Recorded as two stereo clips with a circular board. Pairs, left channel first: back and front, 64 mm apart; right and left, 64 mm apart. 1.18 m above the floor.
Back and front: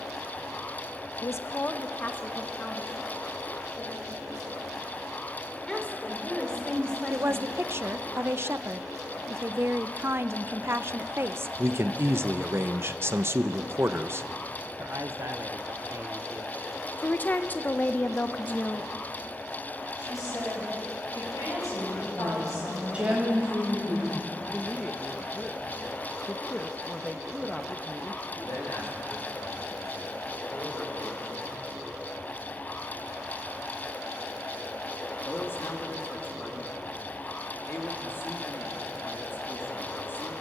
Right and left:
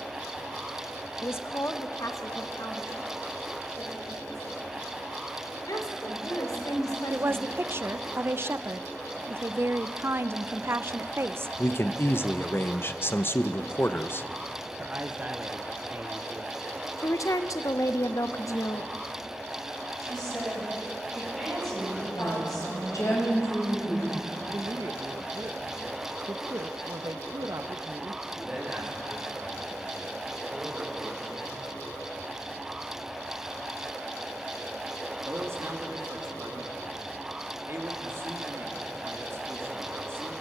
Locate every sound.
1.2 s a woman speaking: 140° right, 0.6 m; by 4.6 s 110° right, 3 m
5.5 s a woman speaking: 100° right, 3.5 m
7.1 s a woman speaking: 45° left, 0.7 m
11.6 s a man speaking: 40° right, 0.7 m
14.8 s a man speaking: 25° left, 0.6 m
17.0 s a woman speaking: 120° right, 0.7 m
20.0 s a woman speaking: 175° right, 9 m
22.1 s a woman speaking: 65° right, 5.5 m
24.5 s a man speaking: 100° left, 0.9 m
28.3 s a man speaking: 165° left, 6 m
35.2 s a man speaking: 135° left, 2 m